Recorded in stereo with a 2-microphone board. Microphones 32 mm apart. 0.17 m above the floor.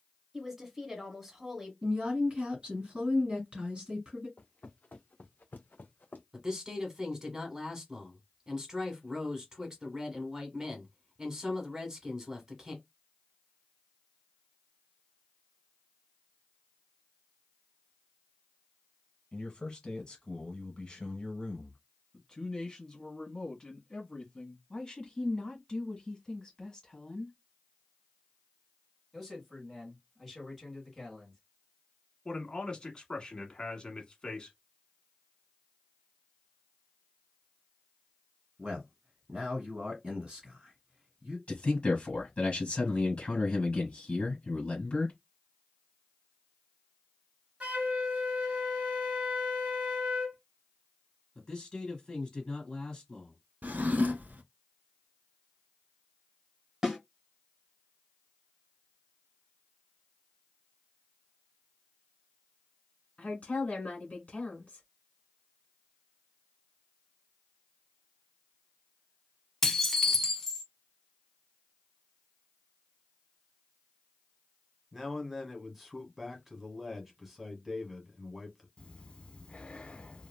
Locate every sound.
0.3 s a woman speaking: 10° right (ahead or behind), 1.1 m
1.8 s a woman speaking: 40° right (ahead or behind), 2 m
4.4 s footsteps: 50° left (ahead or behind), 1.1 m; by 6.2 s 70° left (ahead or behind), 0.7 m
6.3 s a man speaking: 25° right (ahead or behind), 1.2 m
19.3 s a man speaking: 25° left (ahead or behind), 1.1 m
22.1 s a man speaking: 20° left (ahead or behind), 1.4 m
24.7 s a woman speaking: 20° left (ahead or behind), 1.5 m
29.1 s a man speaking: centre (ahead or behind), 1.9 m
32.2 s a man speaking: 25° left (ahead or behind), 1.3 m
38.6 s a man speaking: 35° right (ahead or behind), 2 m
41.5 s a man speaking: 35° left (ahead or behind), 2.0 m
47.6 s a flute: 40° right (ahead or behind), 1.5 m
51.4 s a man speaking: 20° left (ahead or behind), 2 m
53.6 s a drawer: 70° right (ahead or behind), 0.5 m
56.8 s a snare drum: 15° right (ahead or behind), 1.6 m
63.2 s a woman speaking: 45° left (ahead or behind), 1.3 m
69.6 s dishes clattering: 10° left (ahead or behind), 0.7 m
74.9 s a man speaking: 5° right (ahead or behind), 1.0 m
78.8 s breathing: 30° left (ahead or behind), 0.8 m